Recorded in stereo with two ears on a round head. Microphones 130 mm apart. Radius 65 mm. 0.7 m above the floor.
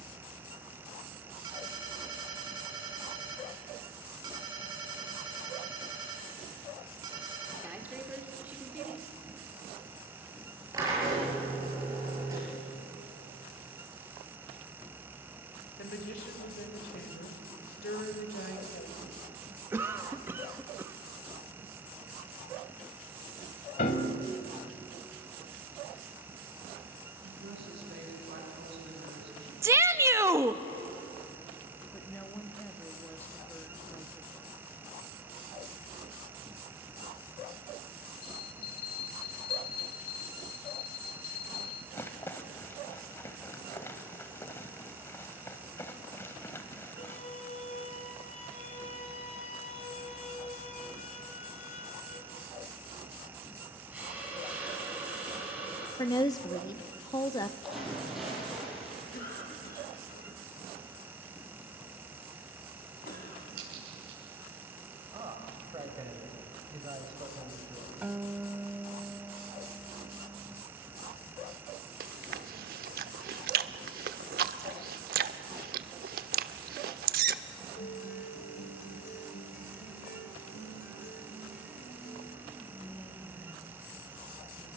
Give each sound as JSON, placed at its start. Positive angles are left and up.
{"t": 1.4, "sound": "a ringtone", "side_deg": -30, "distance_m": 3.0}
{"t": 7.6, "sound": "a man speaking", "side_deg": -10, "distance_m": 2.0}
{"t": 10.7, "sound": "a drill", "side_deg": -25, "distance_m": 7.5}
{"t": 15.8, "sound": "a woman speaking", "side_deg": 75, "distance_m": 3.0}
{"t": 19.7, "sound": "a cough", "side_deg": -15, "distance_m": 0.8}
{"t": 23.8, "sound": "a piano", "side_deg": 55, "distance_m": 1.7}
{"t": 27.2, "sound": "a woman speaking", "side_deg": -85, "distance_m": 8.5}
{"t": 29.6, "sound": "a shout", "side_deg": -20, "distance_m": 0.5}
{"t": 31.9, "sound": "a woman speaking", "side_deg": 15, "distance_m": 1.3}
{"t": 38.2, "sound": "a bell", "side_deg": 85, "distance_m": 2.0}
{"t": 41.9, "sound": "a rattle", "side_deg": 20, "distance_m": 1.1}
{"t": 47.0, "sound": "a violin", "side_deg": 50, "distance_m": 3.5}
{"t": 53.9, "sound": "a hiss", "side_deg": -10, "distance_m": 7.0}
{"t": 56.0, "sound": "a woman speaking", "side_deg": 25, "distance_m": 0.5}
{"t": 57.6, "sound": "a splash", "side_deg": 0, "distance_m": 10.0}
{"t": 59.1, "sound": "a cough", "side_deg": 65, "distance_m": 6.0}
{"t": 63.5, "sound": "a crack", "side_deg": -85, "distance_m": 7.5}
{"t": 65.1, "sound": "a man speaking", "side_deg": -30, "distance_m": 3.0}
{"t": 68.0, "sound": "a guitar", "side_deg": -10, "distance_m": 0.5}
{"t": 72.0, "sound": "chewing", "side_deg": -65, "distance_m": 0.7}
{"t": 77.8, "sound": "a guitar", "side_deg": 70, "distance_m": 3.0}
{"t": 82.5, "sound": "whispering", "side_deg": 10, "distance_m": 3.5}